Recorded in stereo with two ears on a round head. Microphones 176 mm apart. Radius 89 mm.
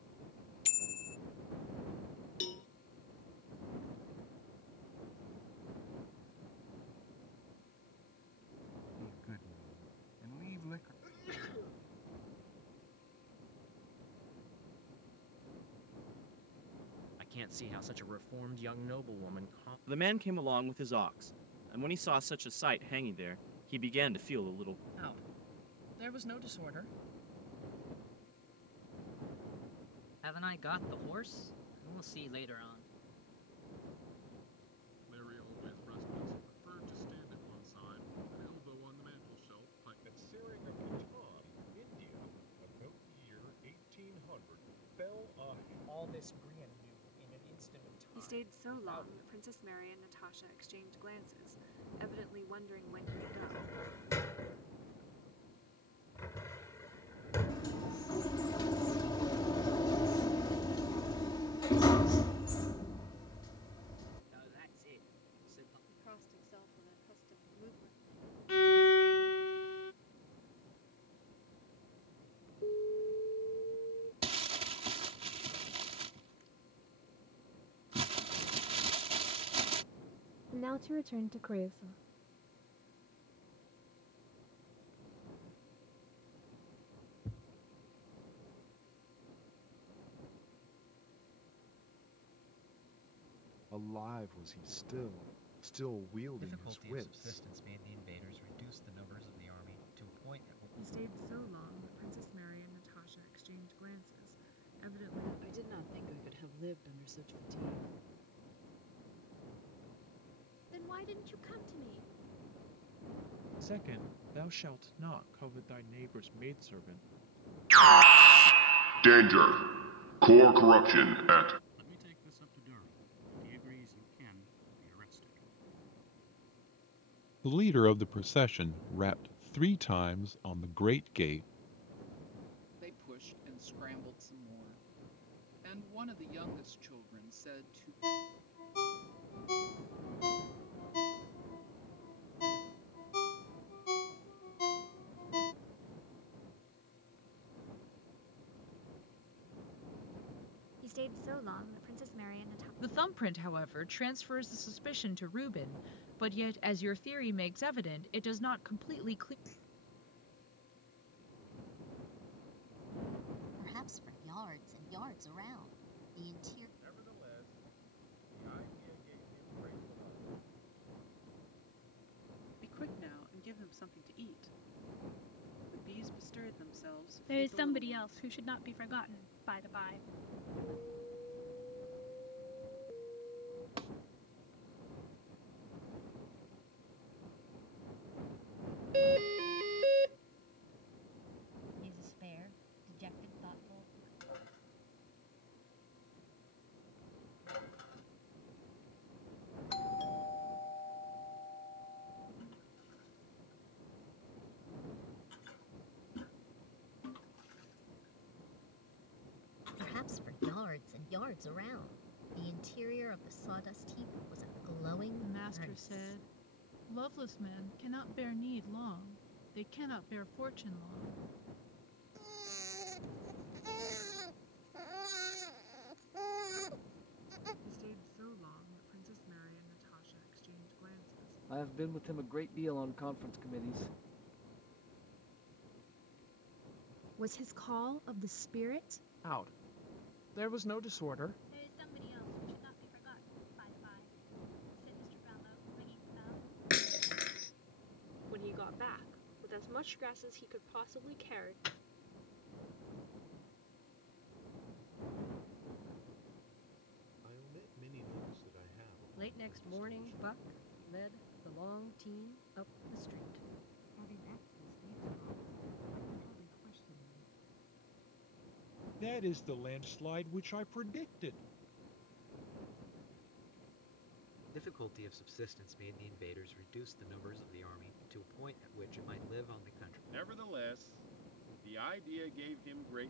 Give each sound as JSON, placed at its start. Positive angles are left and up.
{"t": 0.7, "sound": "a bicycle bell", "side_deg": 30}
{"t": 2.4, "sound": "a cowbell", "side_deg": 40}
{"t": 9.0, "sound": "a man speaking", "side_deg": 15}
{"t": 11.0, "sound": "a sneeze", "side_deg": 70}
{"t": 17.2, "sound": "a man speaking", "side_deg": -55}
{"t": 19.9, "sound": "a man speaking", "side_deg": -45}
{"t": 25.0, "sound": "a woman speaking", "side_deg": -55}
{"t": 30.2, "sound": "a man speaking", "side_deg": 80}
{"t": 35.1, "sound": "a man speaking", "side_deg": -85}
{"t": 40.0, "sound": "a man speaking", "side_deg": -40}
{"t": 45.9, "sound": "a man speaking", "side_deg": 5}
{"t": 48.1, "sound": "a woman speaking", "side_deg": -80}
{"t": 53.1, "sound": "a cupboard door", "side_deg": 15}
{"t": 57.5, "sound": "a sliding door", "side_deg": 20}
{"t": 64.3, "sound": "a man speaking", "side_deg": -65}
{"t": 65.9, "sound": "a woman speaking", "side_deg": 40}
{"t": 68.5, "sound": "a violin", "side_deg": 85}
{"t": 72.6, "sound": "an alarm", "side_deg": 70}
{"t": 74.2, "sound": "crumpling", "side_deg": -35}
{"t": 80.5, "sound": "a woman speaking", "side_deg": -5}
{"t": 87.2, "sound": "a thud", "side_deg": 20}
{"t": 93.7, "sound": "a man speaking", "side_deg": -5}
{"t": 96.4, "sound": "a man speaking", "side_deg": -65}
{"t": 100.8, "sound": "a woman speaking", "side_deg": -80}
{"t": 105.4, "sound": "a woman speaking", "side_deg": -50}
{"t": 110.7, "sound": "a woman speaking", "side_deg": 65}
{"t": 113.6, "sound": "a woman speaking", "side_deg": -50}
{"t": 117.7, "sound": "an alarm", "side_deg": -70}
{"t": 121.8, "sound": "a man speaking", "side_deg": -55}
{"t": 127.4, "sound": "a man speaking", "side_deg": 30}
{"t": 132.8, "sound": "a woman speaking", "side_deg": -50}
{"t": 138.0, "sound": "a ringtone", "side_deg": 50}
{"t": 150.8, "sound": "a woman speaking", "side_deg": -75}
{"t": 152.8, "sound": "a woman speaking", "side_deg": 70}
{"t": 159.4, "sound": "a clunk", "side_deg": 15}
{"t": 163.6, "sound": "a woman speaking", "side_deg": -20}
{"t": 166.8, "sound": "a man speaking", "side_deg": -65}
{"t": 172.6, "sound": "a woman speaking", "side_deg": 65}
{"t": 177.3, "sound": "a woman speaking", "side_deg": 60}
{"t": 180.6, "sound": "an alarm", "side_deg": 10}
{"t": 183.8, "sound": "tapping", "side_deg": -30}
{"t": 188.9, "sound": "a doorbell", "side_deg": -40}
{"t": 191.8, "sound": "a woman speaking", "side_deg": -40}
{"t": 194.2, "sound": "dishes clattering", "side_deg": 80}
{"t": 199.7, "sound": "a doorbell", "side_deg": 30}
{"t": 202.4, "sound": "a toilet flushing", "side_deg": 80}
{"t": 207.0, "sound": "a toilet flushing", "side_deg": 85}
{"t": 209.8, "sound": "a woman speaking", "side_deg": 80}
{"t": 215.2, "sound": "a woman speaking", "side_deg": 65}
{"t": 222.2, "sound": "a baby crying", "side_deg": -15}
{"t": 227.6, "sound": "a woman speaking", "side_deg": -85}
{"t": 231.5, "sound": "a man speaking", "side_deg": 10}
{"t": 237.2, "sound": "a woman speaking", "side_deg": -65}
{"t": 239.2, "sound": "a woman speaking", "side_deg": 15}
{"t": 241.5, "sound": "a woman speaking", "side_deg": 75}
{"t": 246.7, "sound": "breaking glass", "side_deg": 50}
{"t": 248.3, "sound": "a woman speaking", "side_deg": -55}
{"t": 251.6, "sound": "a microwave", "side_deg": 70}
{"t": 257.2, "sound": "a man speaking", "side_deg": -40}
{"t": 259.2, "sound": "a woman speaking", "side_deg": 75}
{"t": 263.9, "sound": "a woman speaking", "side_deg": 55}
{"t": 269.0, "sound": "a man speaking", "side_deg": 35}
{"t": 274.5, "sound": "a man speaking", "side_deg": 75}
{"t": 280.1, "sound": "a man speaking", "side_deg": -65}